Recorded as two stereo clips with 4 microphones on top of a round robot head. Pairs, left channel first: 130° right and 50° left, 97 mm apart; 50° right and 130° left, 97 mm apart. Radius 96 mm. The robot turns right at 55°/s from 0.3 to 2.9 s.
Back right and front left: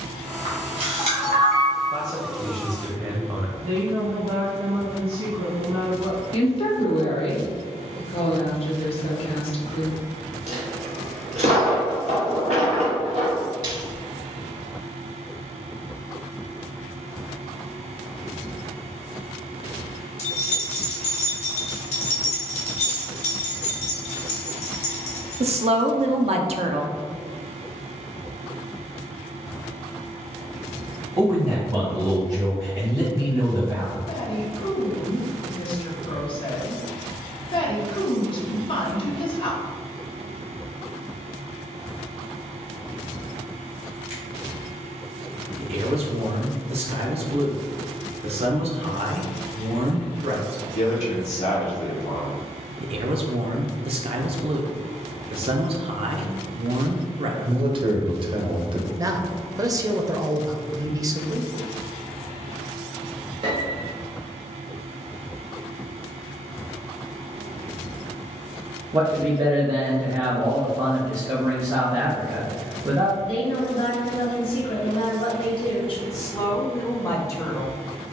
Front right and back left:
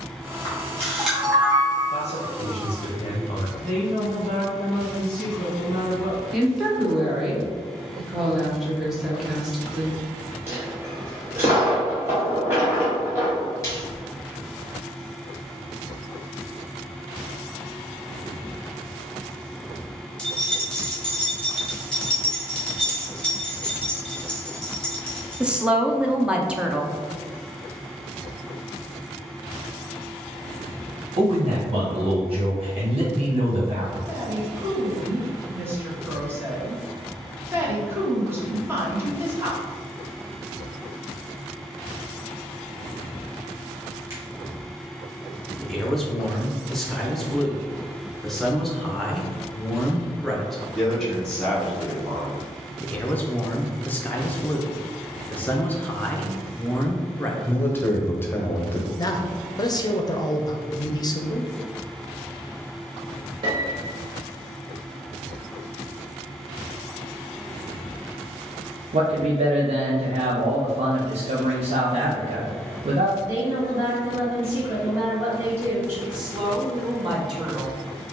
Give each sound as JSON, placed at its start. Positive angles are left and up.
{"t": 0.5, "sound": "a camera shutter", "azimuth_deg": 5, "distance_m": 0.8}
{"t": 1.9, "sound": "a man speaking", "azimuth_deg": -60, "distance_m": 0.7}
{"t": 3.6, "sound": "a woman speaking", "azimuth_deg": 25, "distance_m": 1.7}
{"t": 6.3, "sound": "a woman speaking", "azimuth_deg": -145, "distance_m": 1.4}
{"t": 10.5, "sound": "a dropped coin", "azimuth_deg": 65, "distance_m": 0.7}
{"t": 13.6, "sound": "a splash", "azimuth_deg": 10, "distance_m": 1.1}
{"t": 20.2, "sound": "keys jangling", "azimuth_deg": -135, "distance_m": 1.4}
{"t": 25.4, "sound": "a woman speaking", "azimuth_deg": 50, "distance_m": 0.5}
{"t": 31.2, "sound": "a man speaking", "azimuth_deg": 95, "distance_m": 1.6}
{"t": 34.1, "sound": "a woman speaking", "azimuth_deg": -165, "distance_m": 1.2}
{"t": 44.1, "sound": "a finger snap", "azimuth_deg": 65, "distance_m": 1.9}
{"t": 45.6, "sound": "a man speaking", "azimuth_deg": 35, "distance_m": 1.0}
{"t": 50.8, "sound": "a man speaking", "azimuth_deg": -135, "distance_m": 0.8}
{"t": 52.8, "sound": "a man speaking", "azimuth_deg": 25, "distance_m": 0.5}
{"t": 57.5, "sound": "a man speaking", "azimuth_deg": 15, "distance_m": 0.8}
{"t": 59.0, "sound": "a man speaking", "azimuth_deg": 0, "distance_m": 0.6}
{"t": 63.4, "sound": "a piano", "azimuth_deg": 95, "distance_m": 0.8}
{"t": 68.9, "sound": "a man speaking", "azimuth_deg": 105, "distance_m": 0.7}
{"t": 73.2, "sound": "a woman speaking", "azimuth_deg": -165, "distance_m": 1.6}
{"t": 76.1, "sound": "a woman speaking", "azimuth_deg": 175, "distance_m": 1.1}